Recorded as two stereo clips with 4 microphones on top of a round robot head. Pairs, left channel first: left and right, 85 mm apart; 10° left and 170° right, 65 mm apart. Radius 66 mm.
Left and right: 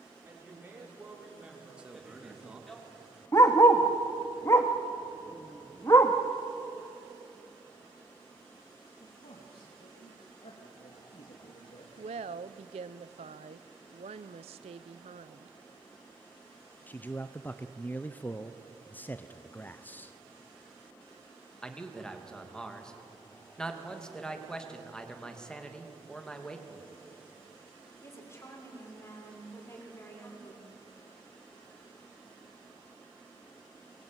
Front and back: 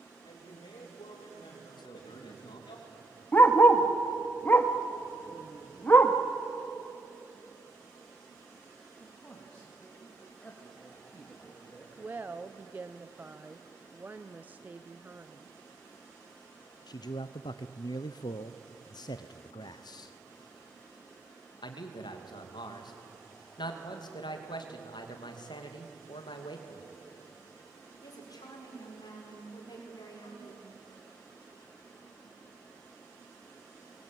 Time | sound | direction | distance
0.2 | a woman speaking | 25° right | 6 m
1.8 | a man speaking | 10° right | 3 m
3.3 | a dog barking | 55° left | 1.1 m
9.0 | a man speaking | 85° left | 3 m
12.0 | a woman speaking | 95° right | 0.7 m
16.9 | a man speaking | 20° left | 0.6 m
21.6 | a man speaking | 10° left | 2.5 m
28.0 | a woman speaking | 30° left | 5.5 m